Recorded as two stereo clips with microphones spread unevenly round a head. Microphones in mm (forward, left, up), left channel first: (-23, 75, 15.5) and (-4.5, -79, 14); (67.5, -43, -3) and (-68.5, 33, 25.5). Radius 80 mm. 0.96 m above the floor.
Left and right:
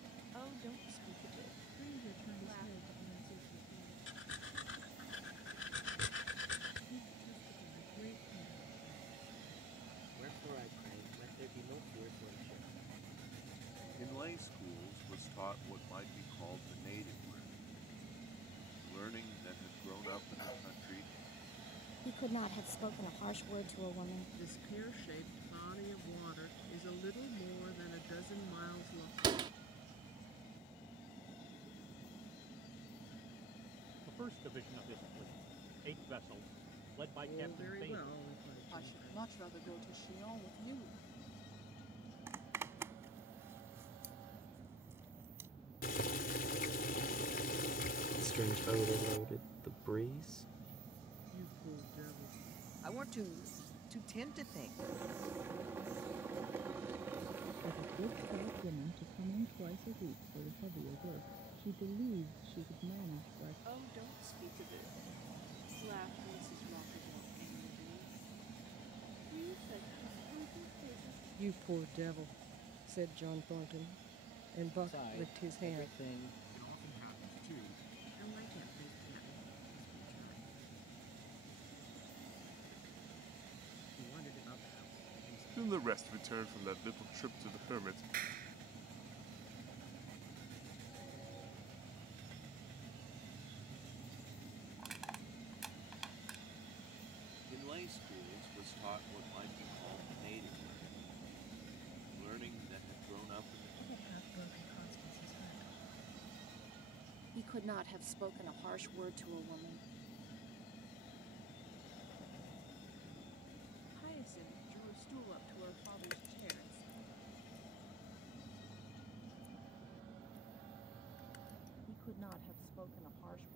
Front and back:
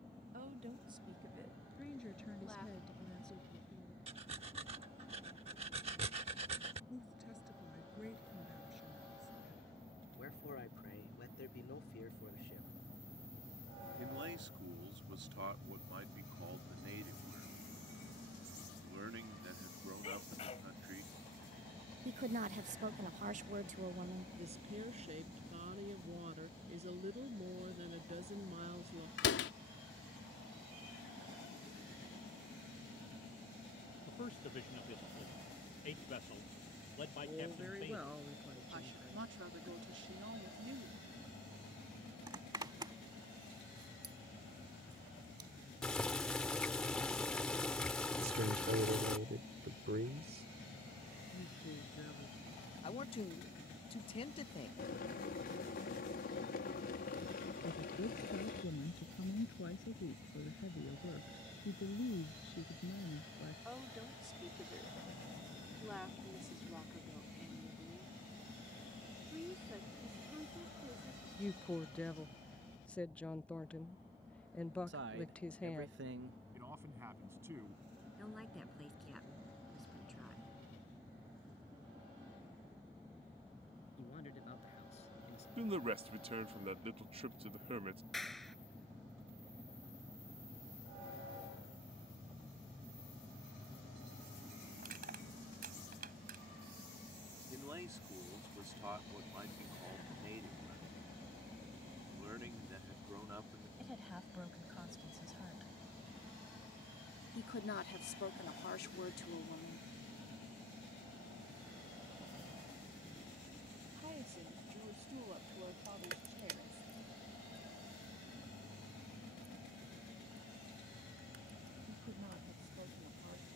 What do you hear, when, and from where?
0.3 s a woman speaking: 170° right; by 2.8 s 110° right
1.8 s a woman speaking: 55° left
4.1 s breathing: 95° left
6.9 s a woman speaking: 65° left
10.2 s a man speaking: 50° right
14.0 s a man speaking: 170° left
20.0 s a sneeze: 30° left
22.1 s a woman speaking: 120° left
24.4 s a woman speaking: 100° left
29.2 s a door slam: 20° right
34.1 s a man speaking: 15° right
37.2 s a woman speaking: 65° left
38.7 s a woman speaking: 160° left
42.3 s a zipper: 155° right
45.8 s boiling: 55° left
48.2 s a man speaking: straight behind
51.3 s a woman speaking: 50° right
52.8 s a man speaking: 5° left
54.8 s boiling: 5° right
57.6 s a woman speaking: 25° right
63.6 s a woman speaking: 120° right
69.3 s a woman speaking: 130° right
71.4 s a woman speaking: 100° right
74.9 s a man speaking: 135° left
76.5 s a man speaking: 75° left
78.2 s a woman speaking: 60° left
84.0 s a man speaking: 25° left
85.6 s a man speaking: 150° right
88.1 s a clap: 120° right
94.8 s crushing: 175° right
97.5 s a man speaking: 135° right
103.8 s a woman speaking: 65° left
107.3 s a woman speaking: 45° right
114.0 s a woman speaking: 95° left
115.8 s crushing: 115° left
121.9 s a woman speaking: 175° left